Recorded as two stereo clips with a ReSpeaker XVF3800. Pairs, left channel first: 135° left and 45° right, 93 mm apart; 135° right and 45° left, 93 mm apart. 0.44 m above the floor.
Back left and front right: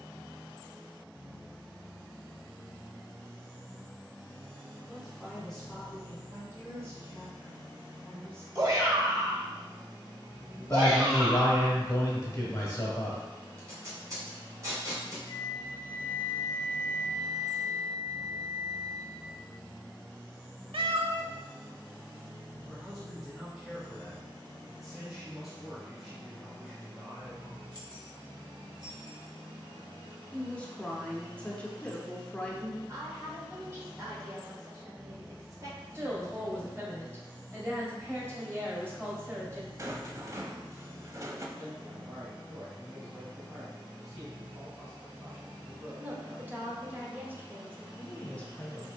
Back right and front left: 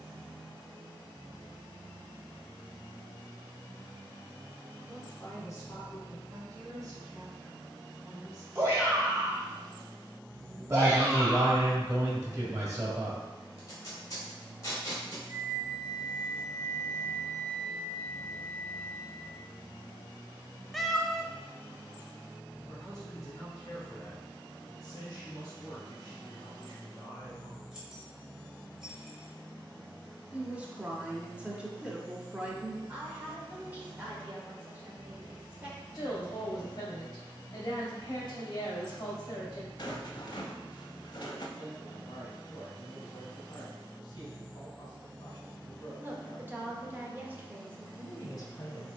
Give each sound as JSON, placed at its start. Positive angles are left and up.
{"t": 4.9, "sound": "a woman speaking", "azimuth_deg": -140, "distance_m": 1.6}
{"t": 6.3, "sound": "a woman speaking", "azimuth_deg": 10, "distance_m": 1.7}
{"t": 8.6, "sound": "a shout", "azimuth_deg": -5, "distance_m": 1.7}
{"t": 10.7, "sound": "a man speaking", "azimuth_deg": 95, "distance_m": 1.4}
{"t": 13.6, "sound": "tape being pulled", "azimuth_deg": -90, "distance_m": 2.0}
{"t": 15.2, "sound": "a flute", "azimuth_deg": -75, "distance_m": 1.8}
{"t": 20.7, "sound": "a cat meowing", "azimuth_deg": -45, "distance_m": 0.5}
{"t": 22.7, "sound": "a man speaking", "azimuth_deg": -130, "distance_m": 1.9}
{"t": 27.7, "sound": "keys jangling", "azimuth_deg": -35, "distance_m": 1.5}
{"t": 30.3, "sound": "a woman speaking", "azimuth_deg": 90, "distance_m": 0.8}
{"t": 32.9, "sound": "a woman speaking", "azimuth_deg": -10, "distance_m": 1.7}
{"t": 35.9, "sound": "a woman speaking", "azimuth_deg": -105, "distance_m": 2.0}
{"t": 39.8, "sound": "a rattle", "azimuth_deg": -100, "distance_m": 0.6}
{"t": 41.6, "sound": "a man speaking", "azimuth_deg": -100, "distance_m": 2.0}
{"t": 46.0, "sound": "a woman speaking", "azimuth_deg": 0, "distance_m": 0.9}
{"t": 48.0, "sound": "a woman speaking", "azimuth_deg": -155, "distance_m": 1.0}